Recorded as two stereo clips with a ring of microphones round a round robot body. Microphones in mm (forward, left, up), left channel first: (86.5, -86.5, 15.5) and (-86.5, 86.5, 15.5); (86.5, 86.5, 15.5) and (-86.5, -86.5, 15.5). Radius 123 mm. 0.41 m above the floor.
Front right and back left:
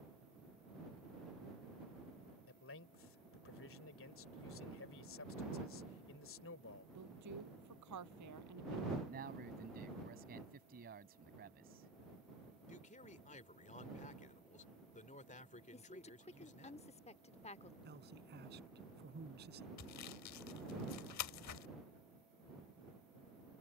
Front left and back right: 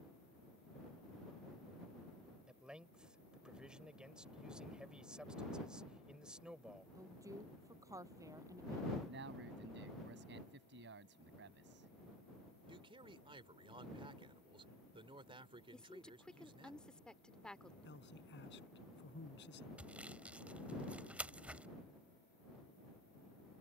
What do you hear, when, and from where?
2.5 s a man speaking: 50° right
7.0 s a woman speaking: 150° left
9.1 s a man speaking: 175° right
12.7 s a man speaking: 80° right
15.7 s a woman speaking: 40° right
17.9 s a man speaking: 90° left
19.8 s sawing: 50° right